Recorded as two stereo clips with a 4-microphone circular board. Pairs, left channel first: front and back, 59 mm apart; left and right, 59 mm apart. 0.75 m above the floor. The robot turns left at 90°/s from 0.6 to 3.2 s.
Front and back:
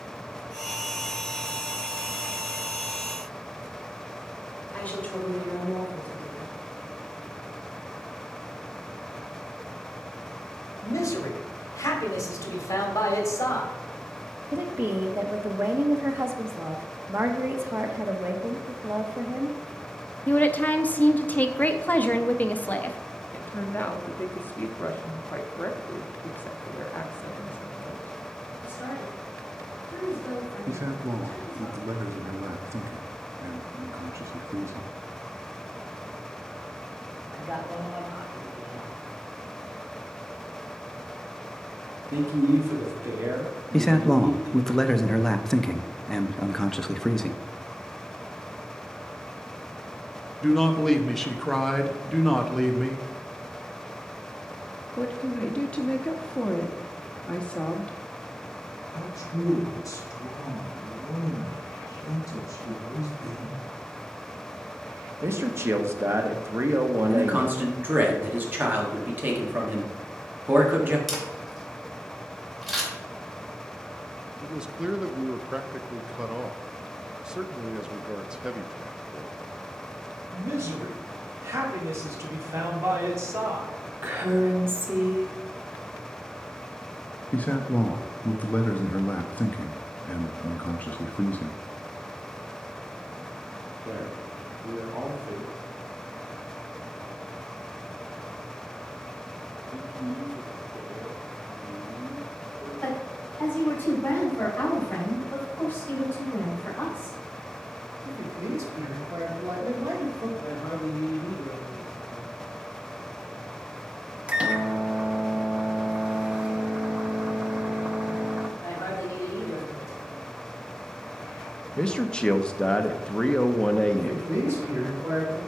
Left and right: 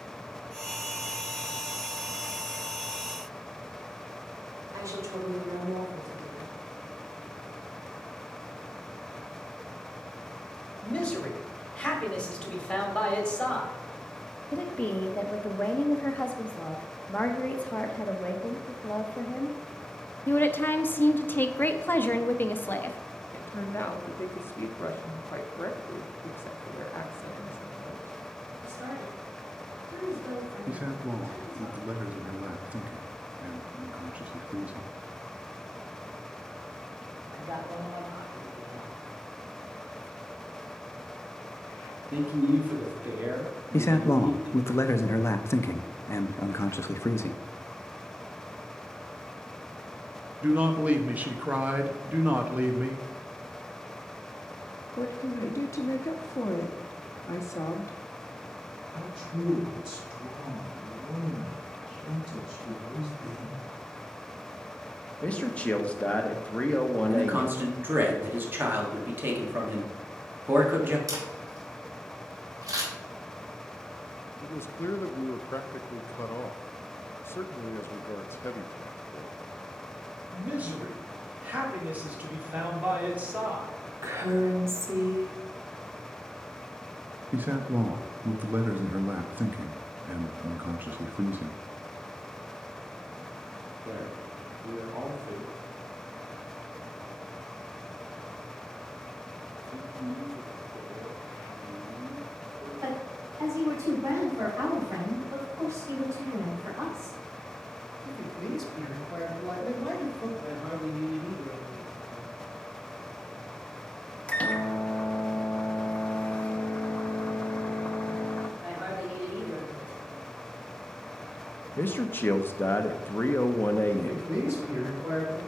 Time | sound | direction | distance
4.7 | a woman speaking | 65° right | 2.5 m
10.8 | a man speaking | 15° left | 1.9 m
14.5 | a woman speaking | 150° left | 1.0 m
20.3 | a woman speaking | 50° left | 0.7 m
23.3 | a woman speaking | 50° left | 1.0 m
28.6 | a woman speaking | 55° right | 3.5 m
30.7 | a man speaking | 155° right | 0.9 m
37.3 | a man speaking | 110° right | 2.5 m
42.1 | a man speaking | 150° right | 1.8 m
43.7 | a man speaking | 80° left | 0.5 m
50.4 | a man speaking | 80° right | 0.8 m
55.0 | a woman speaking | 70° left | 0.8 m
58.9 | a man speaking | 10° right | 3.5 m
65.2 | a man speaking | 155° left | 1.0 m
67.1 | a man speaking | 135° right | 1.6 m
71.1 | a camera shutter | 90° right | 3 m
74.4 | a man speaking | 110° left | 0.5 m
80.3 | a man speaking | 150° right | 1.9 m
84.0 | a woman speaking | 130° right | 1.6 m
87.3 | a man speaking | 50° right | 0.6 m
93.8 | a man speaking | 130° right | 1.6 m
99.7 | a man speaking | 105° right | 1.4 m
102.8 | a woman speaking | 60° right | 3 m
108.0 | a man speaking | 175° left | 2.0 m
110.4 | a woman speaking | 10° right | 0.8 m
114.3 | a microwave | 135° left | 0.7 m
118.6 | a woman speaking | 20° right | 3.5 m
121.8 | a man speaking | 65° left | 0.6 m
123.9 | a man speaking | 135° right | 3.5 m